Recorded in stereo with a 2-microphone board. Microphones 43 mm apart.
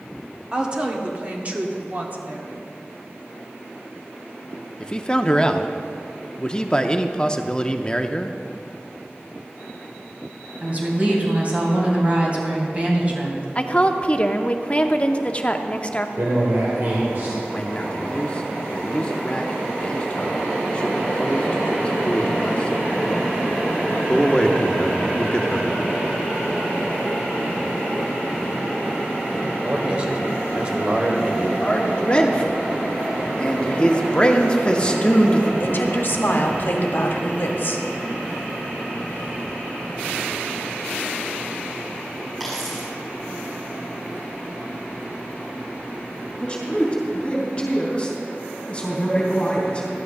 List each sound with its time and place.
0.5 s a woman speaking: 20° right (ahead or behind), 1.7 m; by 2.7 s 45° right (ahead or behind), 1.7 m
4.8 s a man speaking: 20° left (ahead or behind), 0.6 m
10.6 s a woman speaking: 30° right (ahead or behind), 3 m
13.6 s a woman speaking: 30° left (ahead or behind), 0.7 m
16.2 s a man speaking: 60° right (ahead or behind), 2.5 m
17.5 s a man speaking: 30° left (ahead or behind), 0.7 m
24.1 s a man speaking: 25° left (ahead or behind), 1.0 m
29.6 s a man speaking: 25° right (ahead or behind), 1.9 m
31.6 s a man speaking: 25° left (ahead or behind), 1.0 m
35.6 s a woman speaking: 55° left (ahead or behind), 1.3 m
42.4 s a dropped coin: centre (ahead or behind), 5 m
46.4 s a man speaking: 20° left (ahead or behind), 4 m